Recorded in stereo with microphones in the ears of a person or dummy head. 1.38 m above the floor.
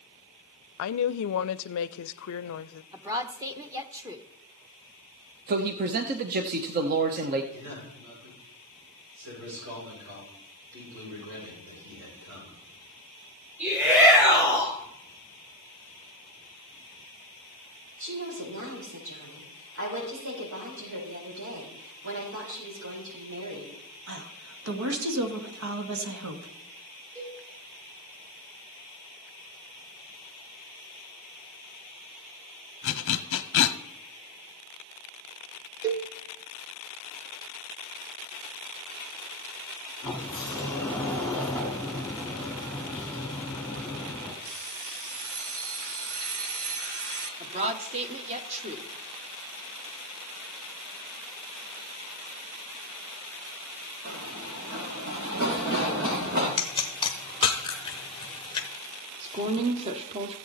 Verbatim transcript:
I knew he wanted to make his queer noises. A broad statement, yet true. So he presented the gypsy to the lords in Lake... Yeah, nothing, said Raskolnikov, deeply regretting that he had come. Yeah! She knows it now, said Johnny. I went to say goodbye to her the other day, when I thought she was going to be married. Oh, the worst is over with all of us, I hope. A broad statement, yet true. Scorning such post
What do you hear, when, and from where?
0.8 s a woman speaking: 65° left (ahead or behind), 0.5 m
2.9 s a woman speaking: 15° right (ahead or behind), 0.9 m
5.5 s a man speaking: 45° right (ahead or behind), 0.8 m
7.5 s a man speaking: 80° right, 7.5 m
13.6 s a shout: 10° right (ahead or behind), 4.5 m
18.0 s a woman speaking: 75° right (ahead or behind), 6 m
24.1 s a woman speaking: 85° right, 1.8 m
27.1 s a cowbell: 35° right (ahead or behind), 6.5 m
32.8 s a zipper: 55° left (ahead or behind), 0.7 m
35.8 s a cowbell: 20° right (ahead or behind), 0.9 m
40.0 s a sliding door: 5° left (ahead or behind), 1.8 m
44.4 s an alarm clock: 60° right (ahead or behind), 1.5 m
47.4 s a woman speaking: 30° right (ahead or behind), 1.1 m
54.0 s running footsteps: 70° right (ahead or behind), 5.5 m; by 56.5 s 55° right (ahead or behind), 5.5 m
56.6 s a pop: 20° left (ahead or behind), 1.1 m
59.2 s a woman speaking: 25° right (ahead or behind), 1.0 m